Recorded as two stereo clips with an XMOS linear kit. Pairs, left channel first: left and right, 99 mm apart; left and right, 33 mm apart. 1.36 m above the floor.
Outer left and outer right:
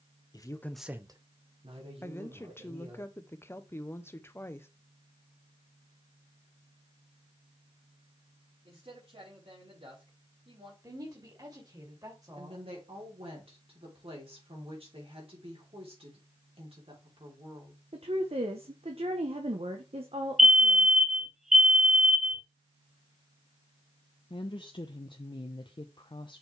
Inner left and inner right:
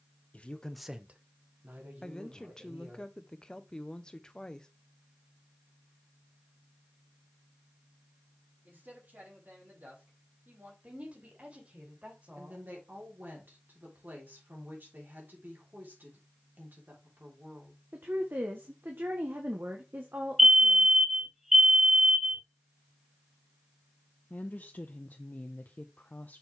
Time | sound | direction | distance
0.3 | a man speaking | 40° left (ahead or behind) | 1.1 m
2.0 | a woman speaking | 25° left (ahead or behind) | 0.6 m
8.7 | a man speaking | 75° right (ahead or behind) | 4 m
10.8 | a woman speaking | 40° right (ahead or behind) | 2.5 m
12.4 | a woman speaking | 70° right (ahead or behind) | 3 m
17.9 | a woman speaking | 75° right (ahead or behind) | 0.9 m
20.4 | a fire alarm | 5° right (ahead or behind) | 0.7 m
24.3 | a woman speaking | 50° left (ahead or behind) | 0.6 m